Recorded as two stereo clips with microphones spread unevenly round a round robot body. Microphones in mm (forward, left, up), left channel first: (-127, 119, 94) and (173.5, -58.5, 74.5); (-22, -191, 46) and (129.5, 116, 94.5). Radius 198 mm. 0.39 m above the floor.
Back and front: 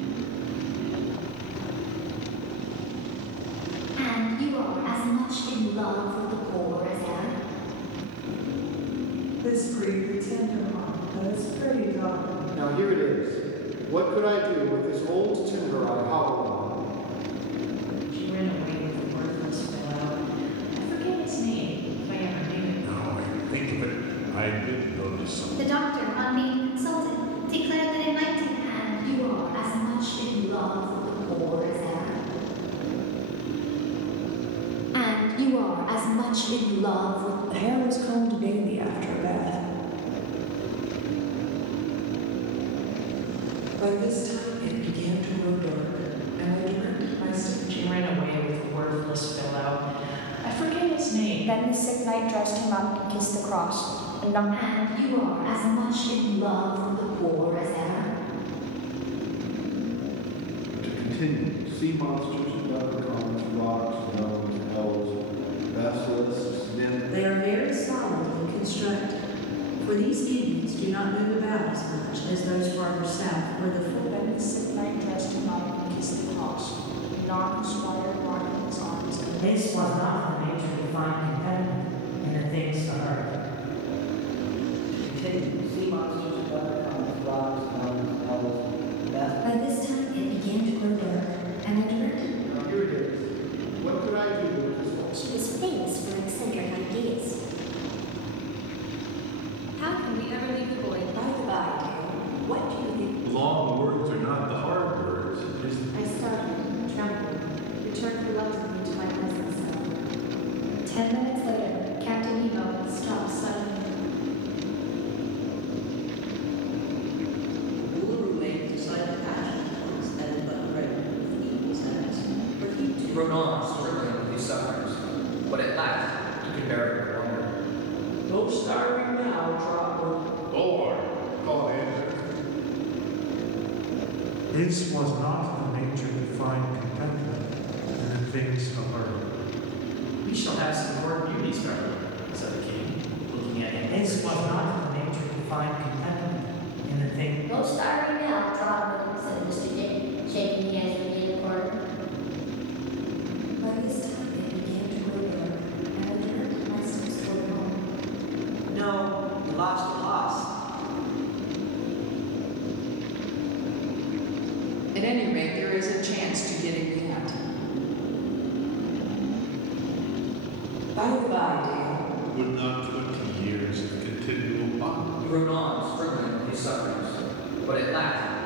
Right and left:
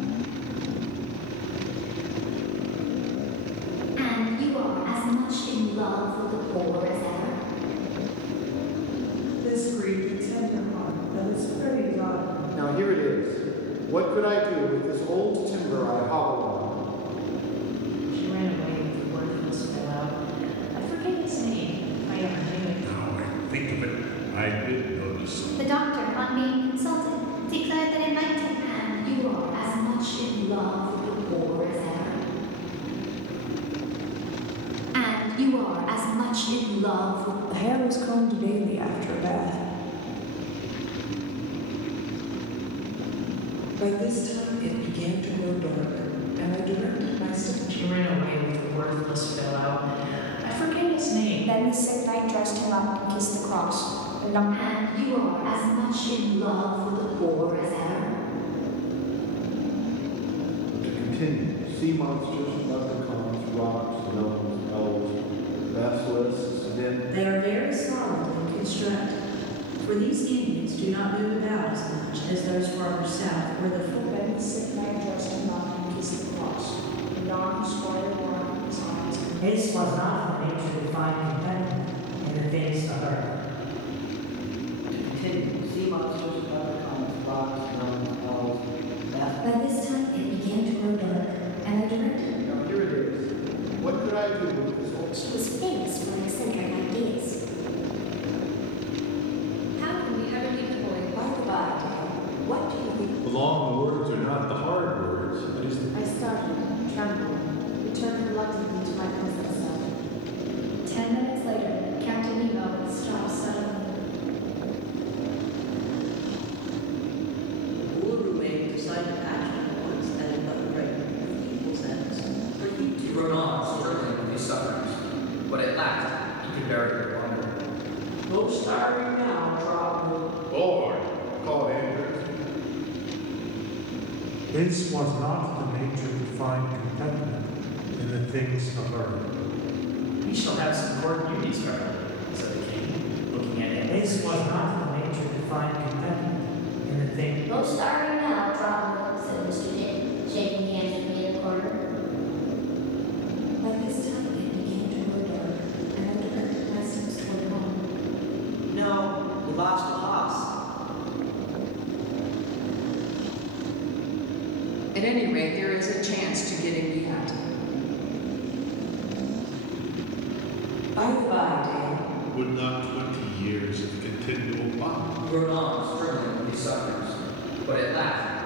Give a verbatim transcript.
And you are as much in love with the poor as ever? This grieved the tender heart that is pretty daughter. Now here it is. What could I do with this old timber I hollowed on? She ran away with the worthless fellow. I forget his name. I am forgetting. Now I think of it, I did notice something. The doctor, on being consulted, declared that in nineteen and you are as much in love with the poor as ever. And you are as much in love with... The hair was combed daily after a bath. By this time, it began to grow dark, and I directed my steps. She ran away with a worthless fellow. I forget his name. Then the sick knight dressed him up and kissed the cross. And you are as much in love with the poor as ever. To continue, sea monsters, leprechauns, rocks, gnomes, elves, basilisks, men. They are very solid and constructed. For these Indians do not move about as much as those farther south, where the full and the sick knight dressed him up and kissed the cross. The arm squire brought his eyes. This was not the nature to find contentment in the things of earth. Sea monsters, leprechauns, rocks, gnomes, elves. By this time it began to grow dark, and I directed. Now here it is. What could I do with this woman? She was famous for eccentric ideas. How can we ever leave the boy? By the by, Dale, what do you think? The long words are not the hard words. It is the... I started, trembled, returned reluctantly to my pleasant self. Ten minutes later, Captain Nemo stopped suddenly. He rode on, struggling with his sufferings, but at last he could bear it no longer. No starving now, Trotwood. Oh, I call it Andrew. His was not the nature to find contentment in the things of earth. We shall have some court duties, Arthur, said the king, looking at him. His was not the nature to find contentment in the things. No starving now, Trotwood, said Mister King, shaking hands with me in the corner. No, we lost the hoss. At any rate, there is a chance to get it yet. I will buy, Dale. Would not twenty years of continual bond? He rode on, struggling with his sufferings, but at last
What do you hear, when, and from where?
4.0 s a woman speaking: 165° right, 1.9 m; by 7.4 s straight behind, 4.5 m
9.4 s a woman speaking: straight behind, 2 m
12.6 s a man speaking: 65° right, 1.2 m
18.1 s a woman speaking: 155° left, 0.9 m
22.8 s a man speaking: 25° left, 0.9 m
25.6 s a woman speaking: 30° right, 1.2 m
28.6 s a woman speaking: 165° right, 1.5 m
34.9 s a woman speaking: 75° left, 0.8 m
37.5 s a woman speaking: 65° right, 0.8 m
43.8 s a woman speaking: 60° right, 1.5 m
47.7 s a woman speaking: 120° right, 1.7 m
51.5 s a woman speaking: 60° left, 0.9 m
54.5 s a woman speaking: 100° left, 1.6 m
60.7 s a man speaking: straight behind, 0.9 m
67.1 s a woman speaking: 100° left, 1.7 m
74.1 s a woman speaking: 140° left, 1.2 m
79.4 s a man speaking: 95° left, 1.4 m
84.8 s a man speaking: 110° right, 1.9 m
89.4 s a woman speaking: 155° left, 2.0 m
92.5 s a man speaking: 35° right, 1.5 m
95.1 s a woman speaking: 80° right, 1.2 m
99.8 s a woman speaking: 125° left, 1.0 m
101.2 s a woman speaking: 65° right, 1.1 m
103.2 s a man speaking: 55° right, 1.2 m
105.9 s a woman speaking: 55° right, 0.9 m
110.9 s a woman speaking: 125° left, 1.6 m
117.8 s a woman speaking: 65° right, 2.0 m
123.0 s a man speaking: 115° right, 1.6 m
128.3 s a woman speaking: 155° right, 1.9 m
130.5 s a man speaking: 35° right, 1.7 m
134.5 s a man speaking: 155° left, 0.9 m
140.2 s a man speaking: 160° right, 1.7 m
143.9 s a man speaking: 160° left, 1.8 m
147.5 s a woman speaking: 90° left, 1.2 m
153.6 s a woman speaking: 95° left, 1.3 m
158.7 s a man speaking: 60° right, 1.1 m
164.9 s a woman speaking: 85° right, 1.1 m
171.0 s a woman speaking: 95° right, 2 m
172.3 s a man speaking: 80° right, 1.0 m
175.2 s a man speaking: 130° left, 1.6 m